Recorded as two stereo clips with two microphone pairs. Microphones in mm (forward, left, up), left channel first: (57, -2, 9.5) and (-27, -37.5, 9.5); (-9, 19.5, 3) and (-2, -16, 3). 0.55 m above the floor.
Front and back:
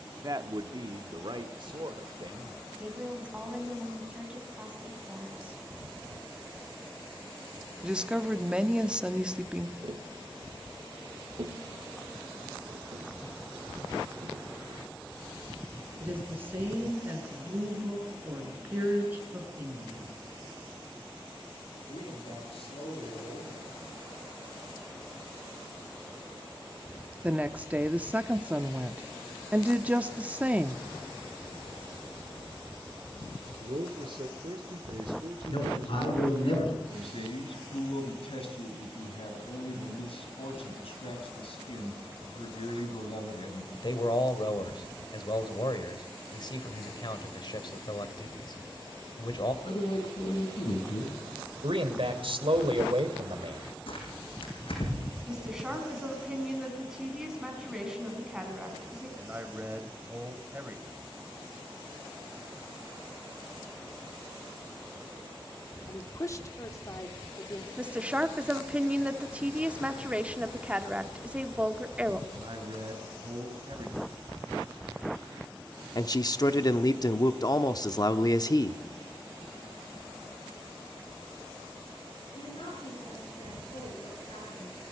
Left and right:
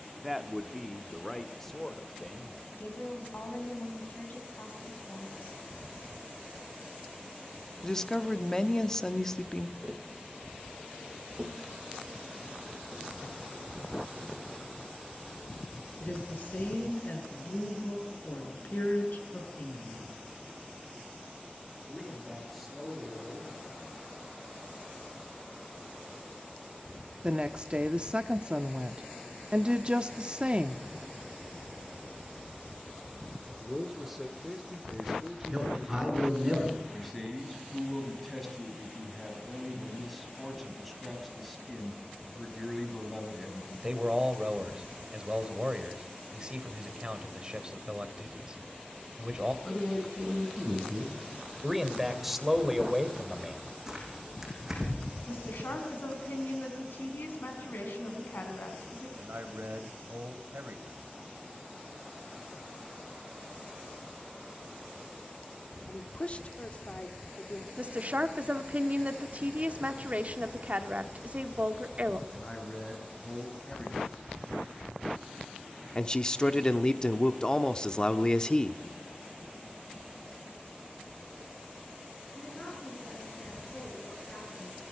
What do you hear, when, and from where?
0.2 s a man speaking: 160° right, 0.7 m; by 2.6 s 175° left, 1.7 m
2.8 s a woman speaking: 125° left, 4.5 m
7.8 s a woman speaking: 145° left, 0.9 m
9.8 s tapping: 140° right, 1.2 m
16.0 s a woman speaking: 135° left, 7 m
21.9 s a man speaking: 15° left, 9.5 m
27.2 s a woman speaking: 100° right, 0.7 m
33.6 s a man speaking: 165° right, 1.6 m
35.5 s a man speaking: straight ahead, 7 m
36.9 s a man speaking: 15° left, 4.5 m
43.7 s a man speaking: 15° right, 2 m
49.6 s a man speaking: 15° left, 6 m
51.6 s a man speaking: 165° right, 2.5 m
53.9 s tearing paper: straight ahead, 6 m
55.3 s a woman speaking: 120° left, 5.5 m
59.2 s a man speaking: 90° right, 2.5 m
65.9 s a woman speaking: 65° left, 1.6 m
67.8 s a woman speaking: 85° right, 1.3 m
72.3 s a man speaking: 155° left, 5 m
76.0 s a man speaking: 45° left, 0.9 m
82.3 s a woman speaking: 40° left, 9.5 m